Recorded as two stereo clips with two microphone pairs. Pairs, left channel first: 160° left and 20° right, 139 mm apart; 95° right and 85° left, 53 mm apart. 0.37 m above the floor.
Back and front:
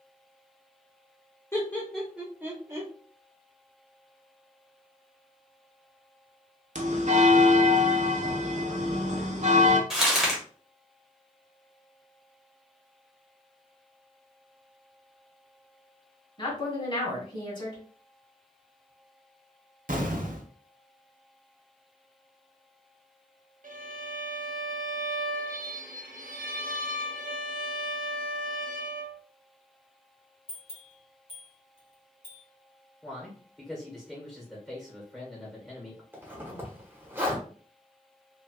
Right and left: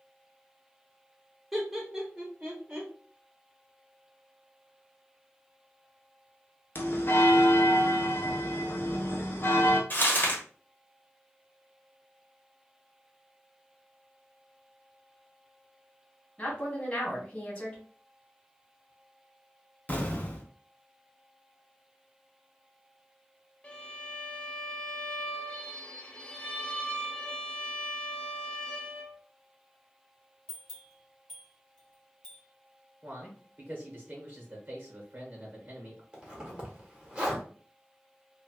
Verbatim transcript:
Not more than an hour, he answered. Why? Because he distinguishes the face of a friend and of an enemy.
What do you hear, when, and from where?
1.5 s laughter: 175° left, 0.9 m; by 2.9 s 30° left, 1.2 m
6.8 s a bell: 50° right, 0.8 m
9.9 s crumpling: 105° right, 1.4 m
16.4 s a woman speaking: 160° right, 1.6 m
19.9 s an explosion: 35° right, 0.7 m
23.6 s a violin: 20° right, 0.5 m
30.5 s a bell: 170° right, 1.9 m
33.0 s a man speaking: 80° left, 1.4 m
36.1 s a zipper: 40° left, 1.1 m